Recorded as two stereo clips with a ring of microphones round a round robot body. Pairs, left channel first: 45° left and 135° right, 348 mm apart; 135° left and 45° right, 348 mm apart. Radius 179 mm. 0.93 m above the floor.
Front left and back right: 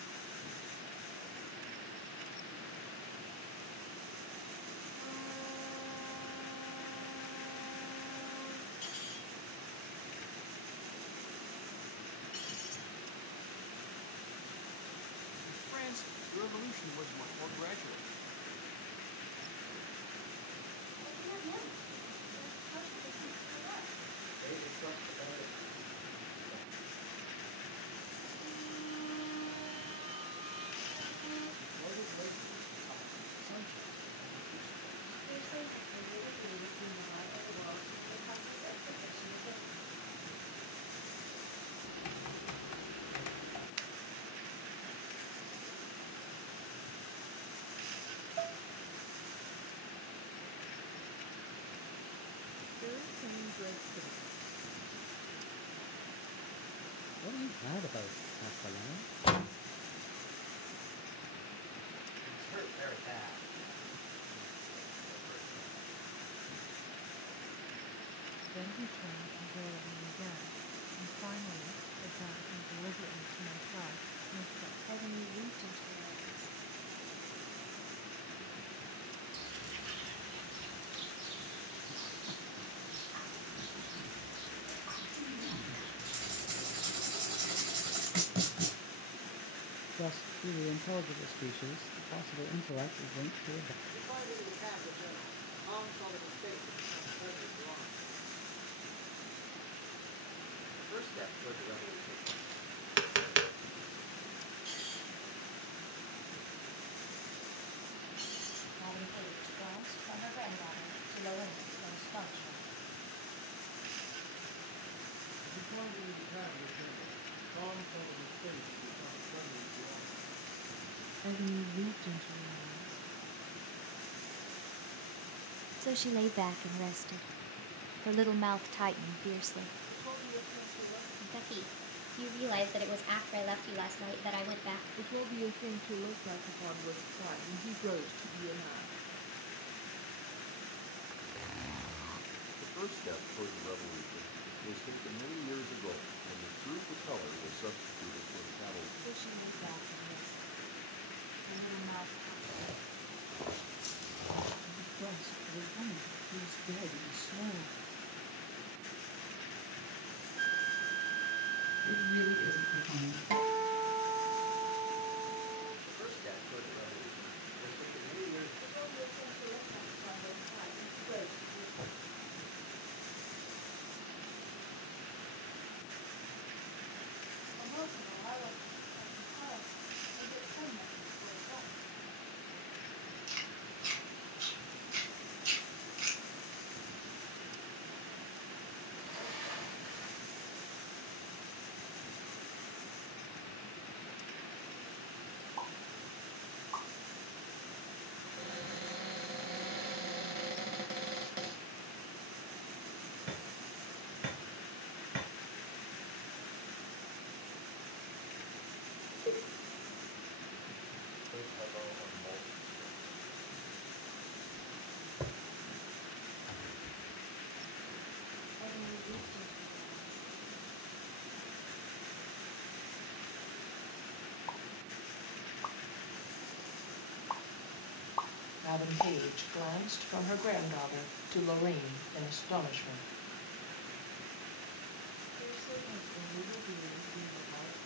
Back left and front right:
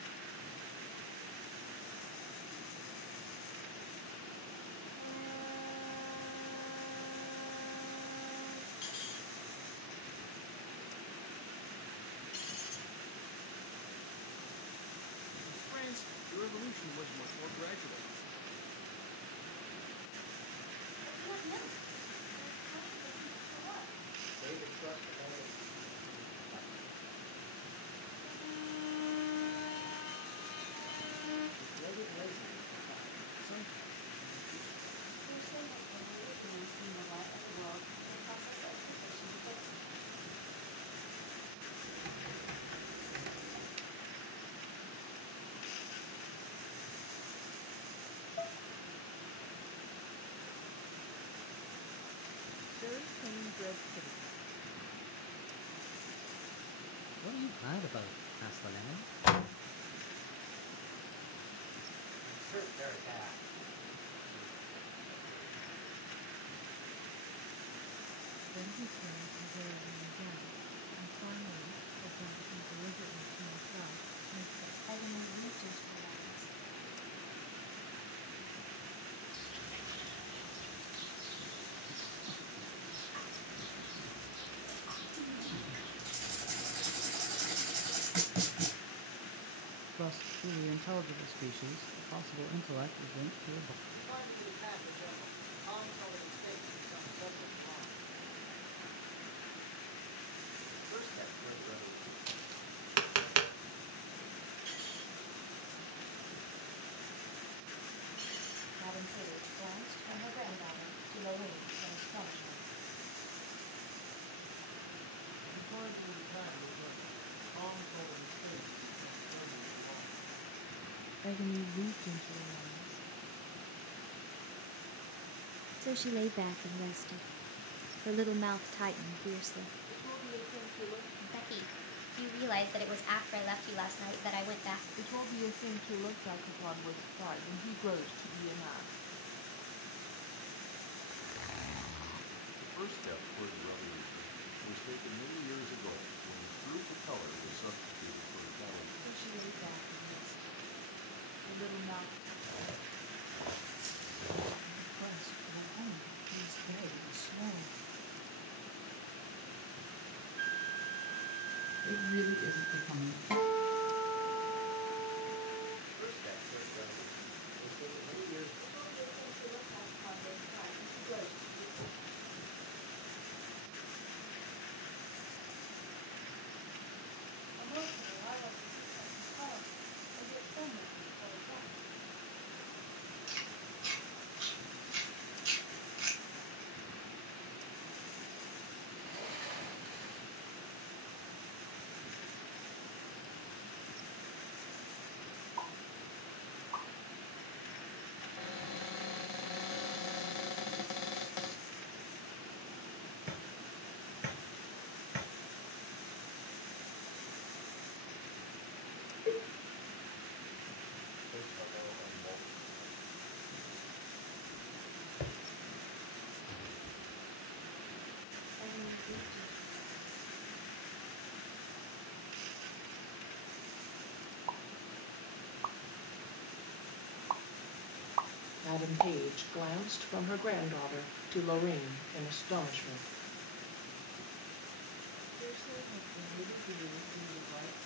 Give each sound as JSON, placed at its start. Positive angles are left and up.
{"t": 4.9, "sound": "a flute", "azimuth_deg": -100, "distance_m": 5.5}
{"t": 8.8, "sound": "cutlery clinking", "azimuth_deg": 115, "distance_m": 1.6}
{"t": 15.4, "sound": "a man speaking", "azimuth_deg": 80, "distance_m": 0.9}
{"t": 21.0, "sound": "a woman speaking", "azimuth_deg": -90, "distance_m": 5.0}
{"t": 24.4, "sound": "a man speaking", "azimuth_deg": -110, "distance_m": 4.5}
{"t": 28.2, "sound": "a violin", "azimuth_deg": 150, "distance_m": 1.2}
{"t": 31.6, "sound": "a man speaking", "azimuth_deg": -170, "distance_m": 1.8}
{"t": 35.3, "sound": "a woman speaking", "azimuth_deg": -80, "distance_m": 6.0}
{"t": 41.8, "sound": "typing on a keyboard", "azimuth_deg": 15, "distance_m": 0.7}
{"t": 43.8, "sound": "a finger snap", "azimuth_deg": -120, "distance_m": 0.5}
{"t": 48.4, "sound": "dishes clattering", "azimuth_deg": -160, "distance_m": 0.6}
{"t": 52.8, "sound": "a woman speaking", "azimuth_deg": -140, "distance_m": 0.9}
{"t": 57.2, "sound": "a man speaking", "azimuth_deg": 110, "distance_m": 0.5}
{"t": 59.2, "sound": "a door slam", "azimuth_deg": 120, "distance_m": 1.2}
{"t": 62.2, "sound": "a man speaking", "azimuth_deg": -105, "distance_m": 5.0}
{"t": 68.5, "sound": "a woman speaking", "azimuth_deg": -45, "distance_m": 0.9}
{"t": 74.9, "sound": "a woman speaking", "azimuth_deg": 165, "distance_m": 2.0}
{"t": 79.3, "sound": "footsteps", "azimuth_deg": -140, "distance_m": 0.9}
{"t": 86.0, "sound": "writing", "azimuth_deg": -75, "distance_m": 4.0}
{"t": 90.0, "sound": "a man speaking", "azimuth_deg": -15, "distance_m": 0.5}
{"t": 93.8, "sound": "a man speaking", "azimuth_deg": -75, "distance_m": 3.5}
{"t": 100.8, "sound": "a man speaking", "azimuth_deg": -80, "distance_m": 3.0}
{"t": 102.3, "sound": "tapping", "azimuth_deg": -85, "distance_m": 0.8}
{"t": 104.7, "sound": "cutlery clinking", "azimuth_deg": -110, "distance_m": 5.0}
{"t": 108.8, "sound": "a woman speaking", "azimuth_deg": -115, "distance_m": 5.0}
{"t": 115.4, "sound": "a man speaking", "azimuth_deg": -75, "distance_m": 1.4}
{"t": 121.2, "sound": "a woman speaking", "azimuth_deg": -165, "distance_m": 0.7}
{"t": 125.8, "sound": "a woman speaking", "azimuth_deg": -105, "distance_m": 0.5}
{"t": 129.9, "sound": "a woman speaking", "azimuth_deg": -150, "distance_m": 2.5}
{"t": 131.2, "sound": "a woman speaking", "azimuth_deg": 150, "distance_m": 1.6}
{"t": 135.0, "sound": "a woman speaking", "azimuth_deg": 160, "distance_m": 1.0}
{"t": 141.1, "sound": "a zipper", "azimuth_deg": 135, "distance_m": 0.9}
{"t": 142.6, "sound": "a man speaking", "azimuth_deg": 125, "distance_m": 1.5}
{"t": 149.0, "sound": "a woman speaking", "azimuth_deg": -95, "distance_m": 1.9}
{"t": 152.4, "sound": "footsteps", "azimuth_deg": -75, "distance_m": 2.5}
{"t": 154.6, "sound": "a man speaking", "azimuth_deg": -60, "distance_m": 1.6}
{"t": 160.4, "sound": "a flute", "azimuth_deg": -90, "distance_m": 0.6}
{"t": 161.8, "sound": "a woman speaking", "azimuth_deg": -125, "distance_m": 4.0}
{"t": 163.3, "sound": "a guitar", "azimuth_deg": -130, "distance_m": 2.0}
{"t": 165.8, "sound": "a man speaking", "azimuth_deg": -80, "distance_m": 3.0}
{"t": 168.6, "sound": "a woman speaking", "azimuth_deg": -80, "distance_m": 3.5}
{"t": 171.8, "sound": "a whoosh", "azimuth_deg": -105, "distance_m": 4.5}
{"t": 177.6, "sound": "a woman speaking", "azimuth_deg": -100, "distance_m": 6.0}
{"t": 183.3, "sound": "chewing", "azimuth_deg": -100, "distance_m": 3.0}
{"t": 188.9, "sound": "a sliding door", "azimuth_deg": -110, "distance_m": 6.0}
{"t": 195.6, "sound": "a pop", "azimuth_deg": -95, "distance_m": 5.5}
{"t": 198.2, "sound": "a cupboard door", "azimuth_deg": 160, "distance_m": 1.7}
{"t": 203.3, "sound": "hammering", "azimuth_deg": -115, "distance_m": 4.5}
{"t": 209.3, "sound": "a cowbell", "azimuth_deg": 140, "distance_m": 3.0}
{"t": 211.3, "sound": "hammering", "azimuth_deg": 145, "distance_m": 2.5}
{"t": 216.5, "sound": "a cupboard door", "azimuth_deg": 65, "distance_m": 1.0}
{"t": 218.6, "sound": "a woman speaking", "azimuth_deg": -80, "distance_m": 3.0}
{"t": 224.5, "sound": "a pop", "azimuth_deg": -35, "distance_m": 0.6}
{"t": 228.6, "sound": "a woman speaking", "azimuth_deg": 75, "distance_m": 2.5}
{"t": 235.4, "sound": "a woman speaking", "azimuth_deg": -100, "distance_m": 3.0}